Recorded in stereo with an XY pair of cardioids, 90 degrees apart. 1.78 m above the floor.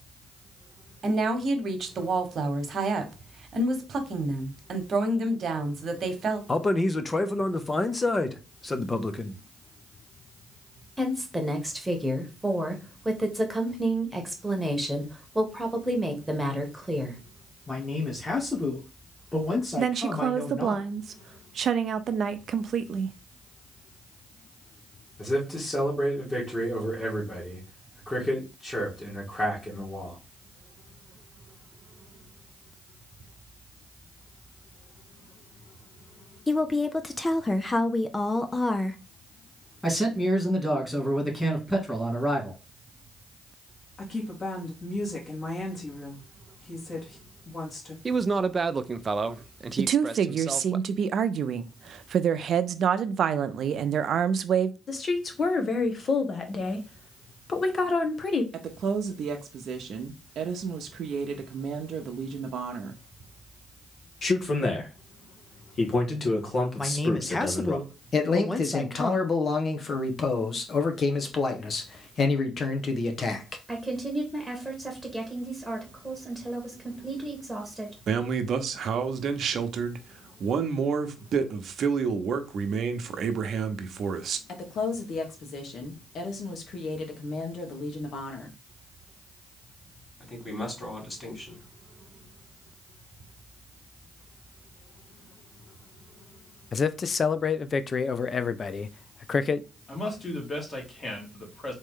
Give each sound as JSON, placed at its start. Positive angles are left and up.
{"t": 1.0, "sound": "a woman speaking", "azimuth_deg": -55, "distance_m": 1.3}
{"t": 6.5, "sound": "a man speaking", "azimuth_deg": 25, "distance_m": 0.9}
{"t": 11.0, "sound": "a woman speaking", "azimuth_deg": -5, "distance_m": 1.5}
{"t": 17.7, "sound": "a man speaking", "azimuth_deg": 20, "distance_m": 2.0}
{"t": 19.8, "sound": "a woman speaking", "azimuth_deg": -60, "distance_m": 0.7}
{"t": 25.2, "sound": "a man speaking", "azimuth_deg": 25, "distance_m": 2.5}
{"t": 36.5, "sound": "a woman speaking", "azimuth_deg": 20, "distance_m": 0.6}
{"t": 39.8, "sound": "a man speaking", "azimuth_deg": 10, "distance_m": 2.5}
{"t": 44.0, "sound": "a woman speaking", "azimuth_deg": 40, "distance_m": 2.5}
{"t": 48.0, "sound": "a man speaking", "azimuth_deg": -35, "distance_m": 0.5}
{"t": 49.8, "sound": "a woman speaking", "azimuth_deg": -65, "distance_m": 0.5}
{"t": 54.9, "sound": "a woman speaking", "azimuth_deg": 50, "distance_m": 1.2}
{"t": 58.5, "sound": "a woman speaking", "azimuth_deg": -65, "distance_m": 0.7}
{"t": 64.2, "sound": "a man speaking", "azimuth_deg": 50, "distance_m": 1.7}
{"t": 66.8, "sound": "a man speaking", "azimuth_deg": 25, "distance_m": 0.9}
{"t": 68.1, "sound": "a man speaking", "azimuth_deg": 50, "distance_m": 1.2}
{"t": 73.7, "sound": "a woman speaking", "azimuth_deg": 0, "distance_m": 1.7}
{"t": 78.1, "sound": "a man speaking", "azimuth_deg": -65, "distance_m": 0.9}
{"t": 84.5, "sound": "a woman speaking", "azimuth_deg": 65, "distance_m": 1.5}
{"t": 90.2, "sound": "a man speaking", "azimuth_deg": 30, "distance_m": 3.0}
{"t": 96.7, "sound": "a man speaking", "azimuth_deg": 45, "distance_m": 0.5}
{"t": 99.9, "sound": "a man speaking", "azimuth_deg": 35, "distance_m": 2.5}